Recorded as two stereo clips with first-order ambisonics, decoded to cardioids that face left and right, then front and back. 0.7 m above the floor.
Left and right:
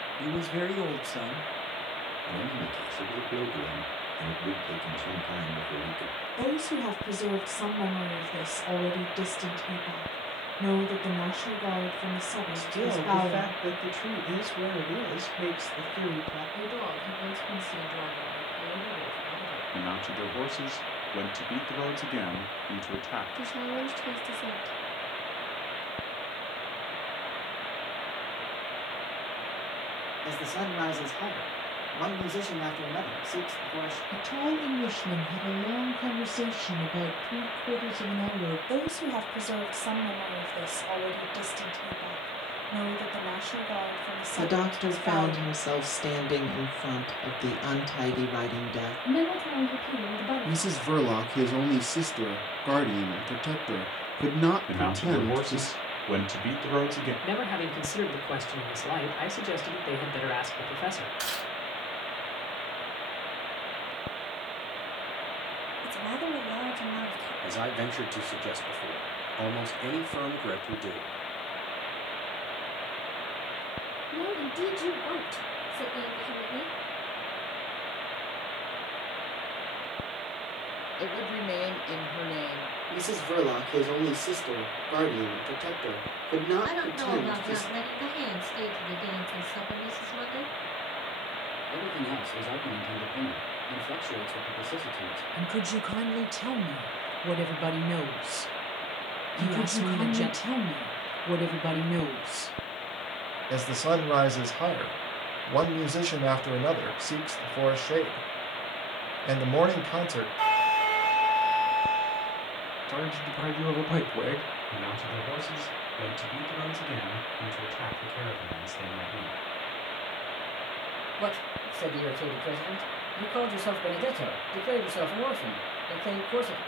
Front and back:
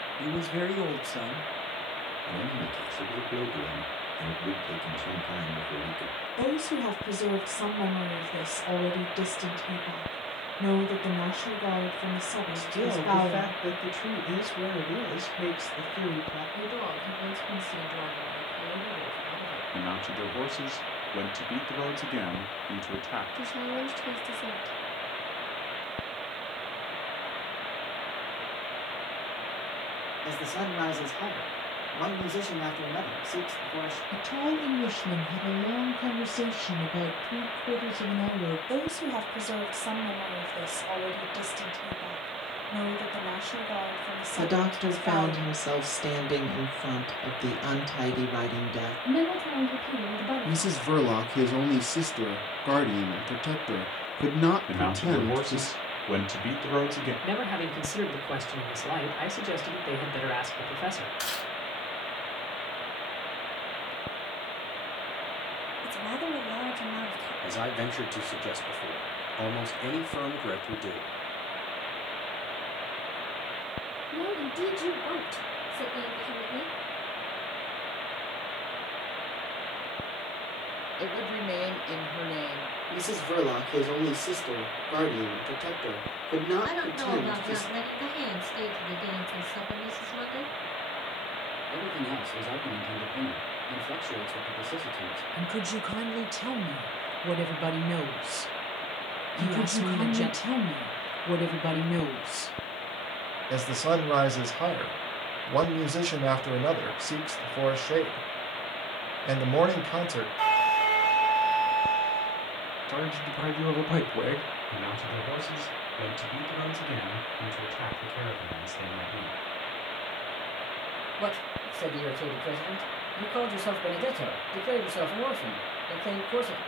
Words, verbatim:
He was very old, son. In any case, it was a blow to him, and it would take him some time before he could... Those who have preserved some memory of this already distant epoch know that the National Guard from the suburbs Still, was bowing. The fact that the tree is where it is makes the theory plausible. A dog had once been seen driving on a coyote wolf out of it. They mounted their horses, went to beat the roads again, and to attack. To challenge his descent. As the sun rises higher, one musician after another seeks the forest. A tall Englishman had a long conversation about three quarters of an hour. Those who have preserved some memory of this already distant epoch know that the National Guard from the suburbs... The doctor found himself standing in front of the untidy writing desk. And then what's wrong with Peter with the button? Missus Verloc, his only sister, guardian, and protector, could not they mounted their horses, went to beat the roads again. Never having considered the question in this light, I suggested that they had better ask the professor. It's rather a large amount of capital. As I ventured to suggest before, almost any firm grip will do. No, indeed you won't, said Ian vehemently. It would remain in her name. Missus Verloc, his only sister, guardian, and protector, could not I don't know about not letting the hands stay to the dance and supper, Missus Munder. Everything else is argument independent and fluctuates with the vicissitudes. And could you kindly tell me what everybody knows? You could asked you me kindly to tell me what everybody knows. As the sun rises higher, one musician after another seeks the forest shade, and the morning concert... Sorry to deprive you of a pipe, Wag. They mounted their horses, went to beat the roads again, and to attack the caravans they might meet. What? Said the irritated president. You called yourself Benedetto, declared yourself an orphan, and claimed Corsica.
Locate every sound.
0.2 s a man speaking: 50° left, 0.6 m
2.3 s a man speaking: 65° right, 1.4 m
6.4 s a woman speaking: 10° left, 1.3 m
12.6 s a woman speaking: 85° right, 1.9 m
16.5 s a woman speaking: 20° left, 1.5 m
19.7 s a man speaking: 60° left, 0.5 m
23.4 s a woman speaking: 65° right, 0.6 m
30.2 s a man speaking: 25° left, 2 m
34.1 s a woman speaking: straight ahead, 0.9 m
38.7 s a woman speaking: 125° right, 0.9 m
44.4 s a woman speaking: 65° left, 0.9 m
49.0 s a woman speaking: 60° left, 1.1 m
50.5 s a man speaking: 10° right, 0.5 m
54.7 s a man speaking: 70° right, 1.0 m
57.2 s a man speaking: 70° left, 0.9 m
61.2 s chewing: 50° right, 2.5 m
65.8 s a woman speaking: 60° right, 0.7 m
67.4 s a man speaking: 50° right, 0.8 m
74.1 s a woman speaking: 35° left, 1.1 m
81.0 s a woman speaking: 60° left, 0.6 m
82.9 s a man speaking: 65° right, 1.9 m
86.6 s a woman speaking: 65° right, 2.5 m
91.7 s a man speaking: 80° left, 1.0 m
95.3 s a woman speaking: 135° right, 0.6 m
99.3 s a woman speaking: straight ahead, 0.8 m
103.5 s a man speaking: 130° right, 0.7 m
110.4 s a flute: 85° right, 1.6 m
112.9 s a man speaking: 15° left, 0.6 m
114.7 s a man speaking: 20° left, 2 m
121.2 s a man speaking: 115° right, 1.1 m